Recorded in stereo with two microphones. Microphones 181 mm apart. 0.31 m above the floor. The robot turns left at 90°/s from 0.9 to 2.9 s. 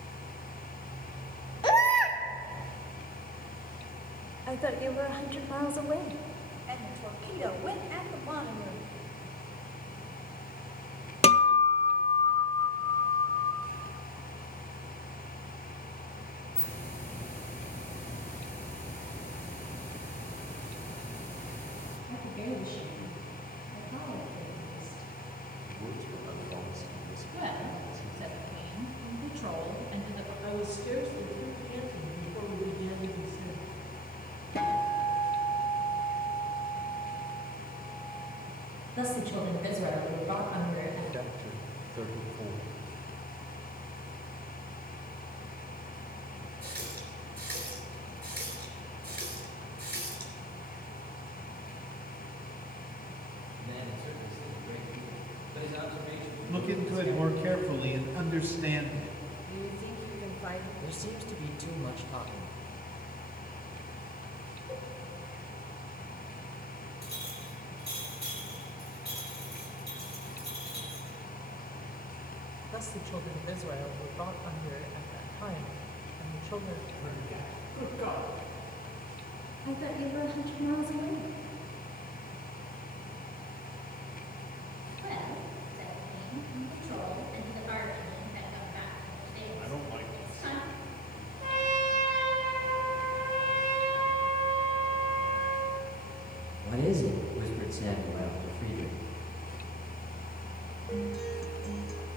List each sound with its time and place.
1.6 s a baby crying: 35° left, 1.3 m; by 2.2 s 15° right, 1.3 m
4.5 s a woman speaking: 10° left (ahead or behind), 0.9 m
6.7 s a woman speaking: 15° right (ahead or behind), 1.6 m
11.2 s a guitar: 35° left (ahead or behind), 0.5 m
16.6 s a hiss: 10° left (ahead or behind), 2.5 m
22.1 s a woman speaking: 50° left (ahead or behind), 3 m
25.7 s a man speaking: 20° right (ahead or behind), 2 m
27.3 s a woman speaking: 40° right (ahead or behind), 2.5 m
30.4 s a woman speaking: 75° left (ahead or behind), 4 m
34.5 s a guitar: 60° left (ahead or behind), 3 m
39.0 s a woman speaking: 50° left (ahead or behind), 6 m
41.1 s a man speaking: 20° right (ahead or behind), 0.9 m
46.6 s a running tap: 60° right (ahead or behind), 2.5 m
53.6 s a man speaking: 25° right (ahead or behind), 5.5 m
56.5 s a man speaking: 10° right (ahead or behind), 1.9 m
59.5 s a woman speaking: 15° left (ahead or behind), 1.5 m
60.8 s a man speaking: 35° left (ahead or behind), 1.3 m
64.7 s a cowbell: 5° right (ahead or behind), 2.5 m
67.0 s a clink: 35° right (ahead or behind), 5 m
72.7 s a woman speaking: 20° left (ahead or behind), 1.2 m
76.9 s a man speaking: 55° left (ahead or behind), 6 m
79.7 s a woman speaking: 70° left (ahead or behind), 3 m
85.0 s a woman speaking: 55° right (ahead or behind), 5 m
89.6 s a man speaking: 10° left (ahead or behind), 2.5 m
91.4 s a trumpet: 45° right (ahead or behind), 4 m
96.6 s a man speaking: 15° left (ahead or behind), 3.5 m
100.9 s a guitar: centre (ahead or behind), 1.1 m